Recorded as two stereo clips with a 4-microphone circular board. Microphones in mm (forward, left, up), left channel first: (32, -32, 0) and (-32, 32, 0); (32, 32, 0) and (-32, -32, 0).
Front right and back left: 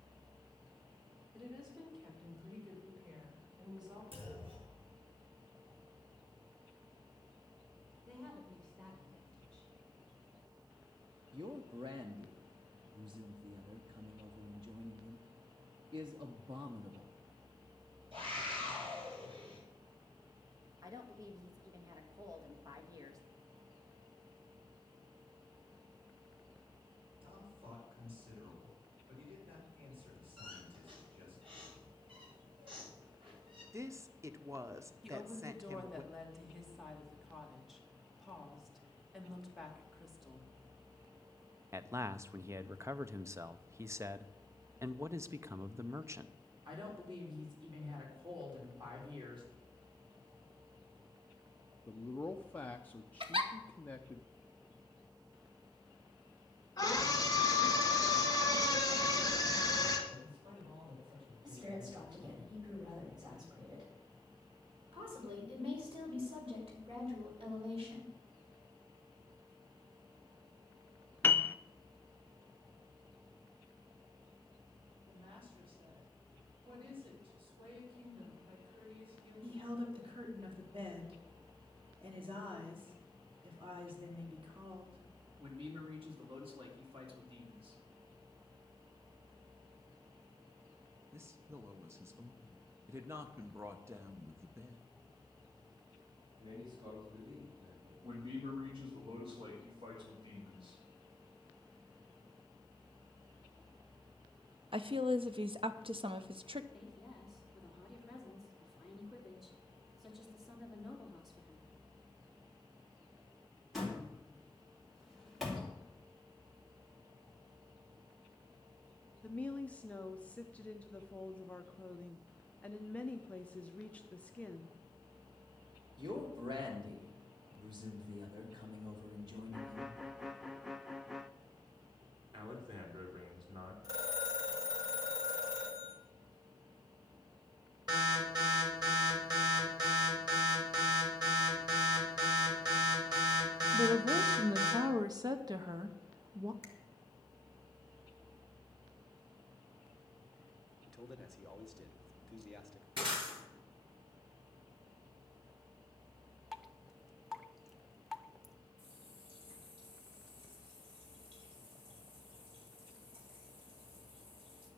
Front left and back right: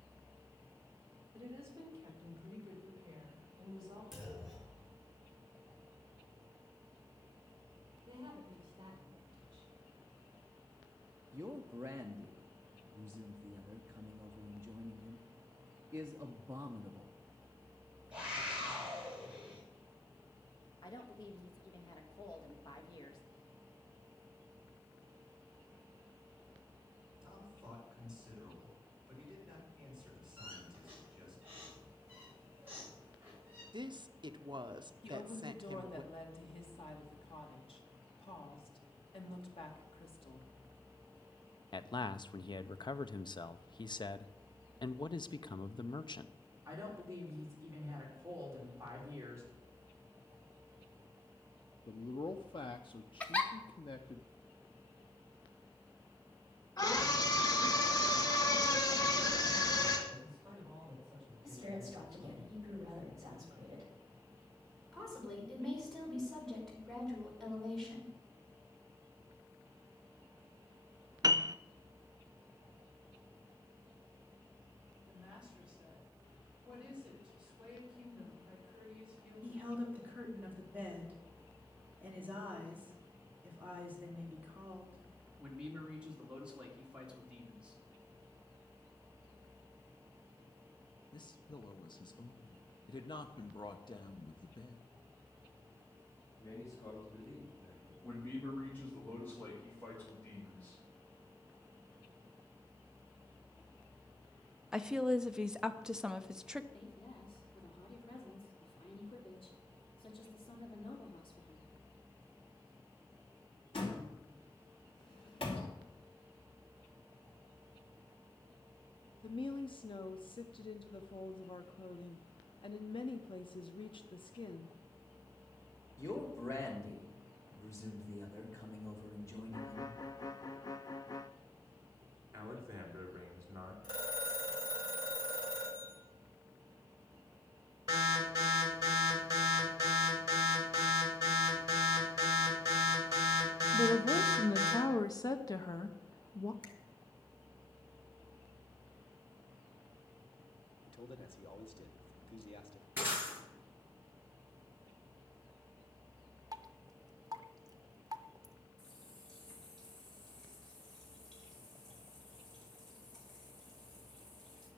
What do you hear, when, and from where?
1.3 s a woman speaking: 165° left, 6 m; by 4.0 s 175° left, 6 m
4.1 s a clunk: 140° left, 6.5 m
8.1 s a woman speaking: 175° right, 2.0 m
11.3 s a man speaking: 165° left, 0.9 m
18.1 s a scream: 145° left, 7.5 m
20.8 s a woman speaking: 85° left, 2.0 m
27.2 s a man speaking: 140° left, 6.5 m
30.4 s a squeak: 160° left, 6 m
33.7 s a woman speaking: 165° right, 0.8 m
35.0 s a woman speaking: 45° left, 2.5 m
41.7 s a man speaking: 75° left, 0.6 m
46.6 s a woman speaking: 165° left, 4 m
51.9 s a man speaking: 25° left, 0.6 m
53.2 s a giggle: 120° left, 1.2 m
56.8 s a scream: straight ahead, 2.5 m
60.1 s a man speaking: 135° left, 6 m
61.4 s a woman speaking: 175° left, 7 m
64.9 s a woman speaking: 130° left, 6 m
71.2 s a piano: 110° right, 0.5 m
75.0 s a woman speaking: 145° left, 6 m
79.4 s a woman speaking: 155° left, 3.5 m
85.4 s a man speaking: 145° left, 3.5 m
91.1 s a woman speaking: 75° left, 0.9 m
96.4 s a man speaking: 100° left, 3.5 m
98.0 s a man speaking: 120° left, 4 m
104.7 s a woman speaking: 145° left, 0.8 m
106.7 s a woman speaking: 45° left, 3.5 m
113.7 s a door slam: 45° left, 3 m
119.2 s a woman speaking: 30° left, 0.7 m
126.0 s a man speaking: 100° left, 3.5 m
129.5 s a violin: 50° left, 0.5 m
132.3 s a man speaking: 165° left, 3.5 m
133.8 s a phone ringing: 85° left, 4 m
137.9 s an alarm: 175° left, 7.5 m
143.7 s a woman speaking: 90° left, 0.7 m
146.6 s a finger snap: 15° left, 1.6 m
150.9 s a man speaking: 40° left, 1.4 m
153.0 s breaking glass: 160° left, 7.5 m
156.5 s dripping: 140° right, 0.7 m
158.8 s a running tap: 130° left, 5 m